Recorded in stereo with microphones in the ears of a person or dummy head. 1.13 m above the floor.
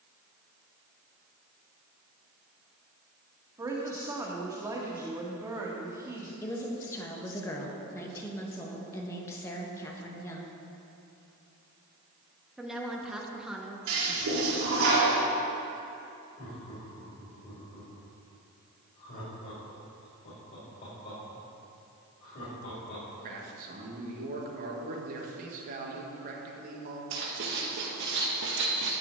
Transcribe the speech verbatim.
Bring the sun, which lighted you, and burn with heat. Elizabeth's child was a girl, nineteen months old, and named Sarah Catherine Young. From now on, Pastor Hano. Crafts on New York are worth their face value practically all.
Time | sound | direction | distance
3.6 | a woman speaking | 10° right (ahead or behind) | 1.3 m
6.4 | a woman speaking | 15° left (ahead or behind) | 1.2 m
12.6 | a woman speaking | 5° right (ahead or behind) | 1.0 m
13.9 | a toilet flushing | 80° right | 2 m
16.4 | laughter | 45° left (ahead or behind) | 3 m
23.2 | a man speaking | 50° right (ahead or behind) | 1.6 m
27.1 | writing | 60° right (ahead or behind) | 1.0 m